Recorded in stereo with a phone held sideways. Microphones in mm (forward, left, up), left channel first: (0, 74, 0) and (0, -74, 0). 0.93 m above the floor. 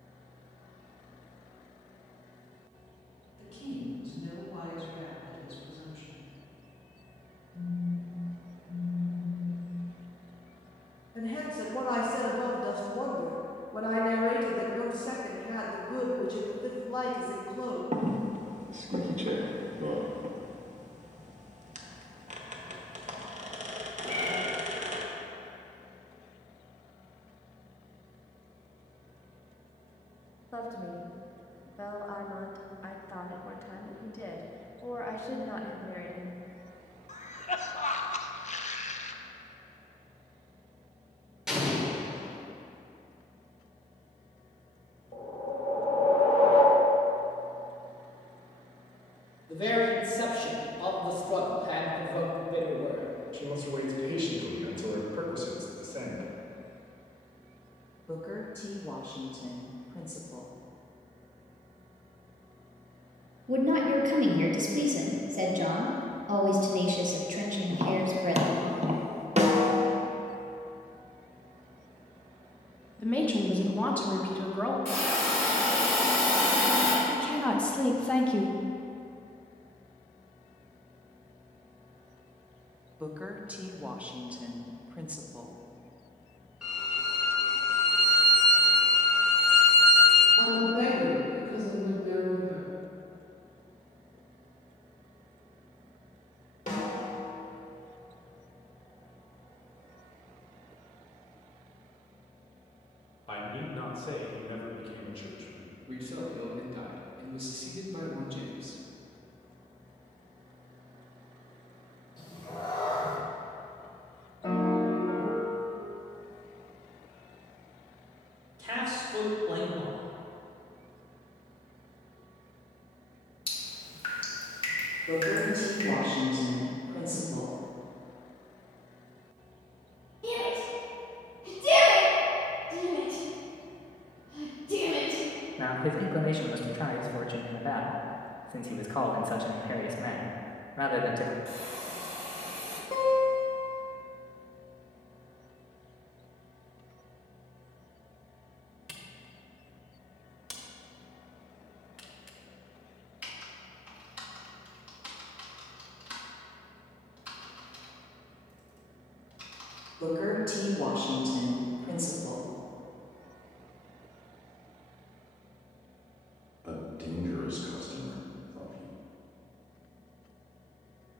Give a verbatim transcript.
The king was no wise wrath at his presumption. And hence, at what I said above dost wonder, when I narrated that no second had the good which in the fifth light is enclosed. Squeaky chair. Oh. Loved me. Well, I not, I thought at one time that he did, or I should not have married him. The very inception of the struggle had provoked a bitter word. She also waits patiently until her perquisites descend. Booker T. Washington, Principal. Would not your coming here displease him, said John, always tenacious of trenching a hair's breadth. The matron doesn't want to repeat her girl. I cannot sleep, thank you. Booker T. Washington, Principal. I'm a beggar because I live there with her. I need not say he never became a churchman. Reed fell ill and died, and was succeeded by Lord James. Booker T. Washington, Principal. Damn it! Damn it! Damn it! Damn it! Now, his inclination was to try his fortune in a battle, since he was called in such an imperious manner, rather than to... Booker T. Washington, Principal. A dangerous customer, thought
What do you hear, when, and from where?
3.4 s a woman speaking: 50° left (ahead or behind), 2.5 m; by 6.3 s 45° left (ahead or behind), 4 m
7.5 s a phone buzzing: 30° left (ahead or behind), 2.5 m
11.2 s a woman speaking: 30° left (ahead or behind), 0.8 m
17.9 s a squeak: 55° right (ahead or behind), 0.7 m
24.0 s a cat meowing: 50° right (ahead or behind), 1.7 m
30.5 s a woman speaking: 15° left (ahead or behind), 0.9 m
37.1 s a cough: 55° left (ahead or behind), 0.5 m
41.5 s an explosion: 5° right (ahead or behind), 1.4 m
45.1 s a whoosh: 45° left (ahead or behind), 0.8 m
49.5 s a man speaking: 30° left (ahead or behind), 1.4 m
53.3 s a man speaking: 30° right (ahead or behind), 1.7 m
58.1 s a woman speaking: 15° left (ahead or behind), 0.7 m
63.5 s a woman speaking: 60° right (ahead or behind), 1.0 m
67.7 s tapping: 50° right (ahead or behind), 0.6 m
69.4 s a snare drum: 50° right (ahead or behind), 0.7 m
73.0 s a woman speaking: 10° left (ahead or behind), 0.9 m
74.8 s a hiss: 20° left (ahead or behind), 1.9 m
77.1 s a woman speaking: 5° left (ahead or behind), 0.6 m
83.0 s a woman speaking: 10° right (ahead or behind), 0.6 m
86.6 s a violin: 5° right (ahead or behind), 1.6 m
90.4 s a woman speaking: 70° left (ahead or behind), 1.9 m
96.7 s a snare drum: 55° left (ahead or behind), 1.5 m
103.3 s a man speaking: 40° left (ahead or behind), 1.4 m
105.9 s a man speaking: 40° right (ahead or behind), 1.3 m
112.2 s a cat meowing: 30° left (ahead or behind), 1.1 m
114.4 s a piano: 30° left (ahead or behind), 0.8 m
118.6 s a man speaking: 25° right (ahead or behind), 2 m
123.5 s dripping: 35° left (ahead or behind), 1.2 m
125.1 s a woman speaking: 70° left (ahead or behind), 1.8 m
130.2 s a shout: 25° left (ahead or behind), 2 m
135.6 s a man speaking: 30° left (ahead or behind), 0.9 m
141.4 s a hiss: 45° right (ahead or behind), 1.1 m
142.9 s a guitar: 30° left (ahead or behind), 1.0 m
148.9 s a camera shutter: centre (ahead or behind), 1.0 m
153.2 s typing on a keyboard: 10° right (ahead or behind), 1.2 m
160.0 s a woman speaking: 75° left (ahead or behind), 1.9 m
166.6 s a man speaking: 15° right (ahead or behind), 2 m